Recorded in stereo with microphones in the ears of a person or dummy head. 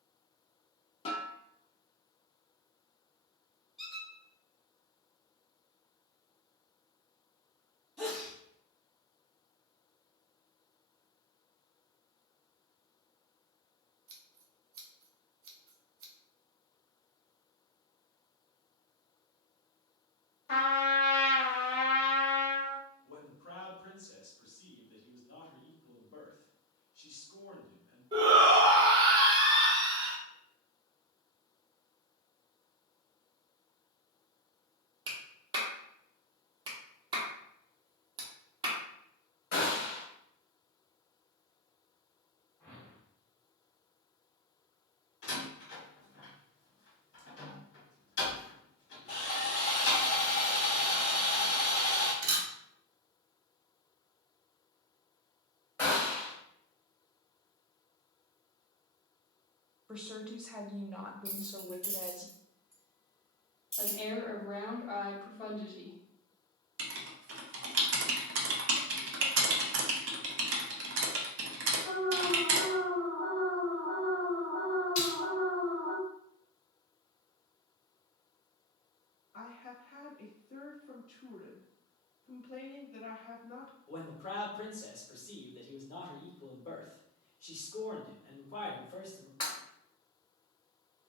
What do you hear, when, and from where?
1.1 s a snare drum: 40° left (ahead or behind), 0.7 m
3.8 s a squeak: centre (ahead or behind), 0.7 m
8.0 s a sneeze: 10° left (ahead or behind), 1.4 m
14.1 s scissors: 50° right (ahead or behind), 0.6 m
20.5 s a trumpet: 65° left (ahead or behind), 1.2 m
23.0 s a man speaking: 75° left (ahead or behind), 1.4 m
28.1 s a shout: 25° right (ahead or behind), 0.8 m
35.1 s a clap: 25° right (ahead or behind), 0.7 m
39.5 s a gunshot: 60° left (ahead or behind), 1.0 m
42.6 s a whoosh: 15° left (ahead or behind), 1.2 m
45.2 s a door slam: 85° left, 1.4 m
49.1 s sawing: 35° left (ahead or behind), 0.9 m
52.2 s a camera shutter: 80° right, 0.7 m
55.8 s a gunshot: 15° left (ahead or behind), 1.5 m
59.9 s a woman speaking: 5° right (ahead or behind), 0.5 m
61.2 s keys jangling: 5° left (ahead or behind), 1.4 m
63.8 s a woman speaking: 30° left (ahead or behind), 1.1 m
66.8 s writing: 70° right (ahead or behind), 0.6 m
71.8 s an alarm: 10° left (ahead or behind), 1.5 m
75.0 s a splash: 45° left (ahead or behind), 0.9 m
79.3 s a woman speaking: 55° left (ahead or behind), 1.0 m
83.9 s a man speaking: 45° left (ahead or behind), 1.0 m
89.4 s breaking glass: 30° left (ahead or behind), 1.3 m